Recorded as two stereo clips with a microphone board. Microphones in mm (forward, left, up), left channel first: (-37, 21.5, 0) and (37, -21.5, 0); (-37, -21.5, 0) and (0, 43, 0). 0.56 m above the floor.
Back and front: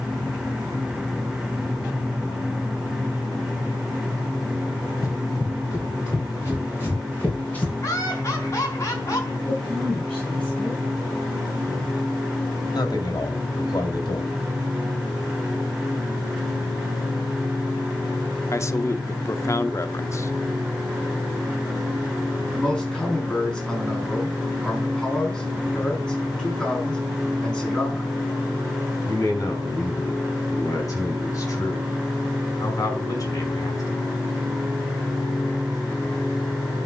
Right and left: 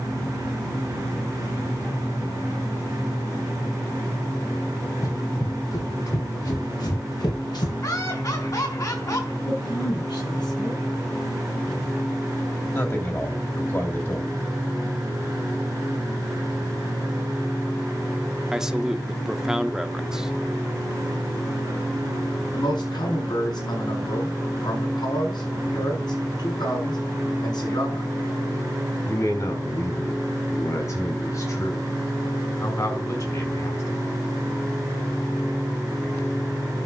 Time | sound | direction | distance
5.0 | running footsteps | 160° right | 7.5 m
7.8 | laughter | 155° right | 5 m
9.5 | a woman speaking | 135° right | 5.5 m
12.7 | a man speaking | 175° right | 2.5 m
18.5 | a man speaking | 140° left | 0.8 m
22.5 | a man speaking | 130° right | 5.5 m
29.1 | a man speaking | 160° right | 6.5 m
32.6 | a man speaking | 160° right | 4.5 m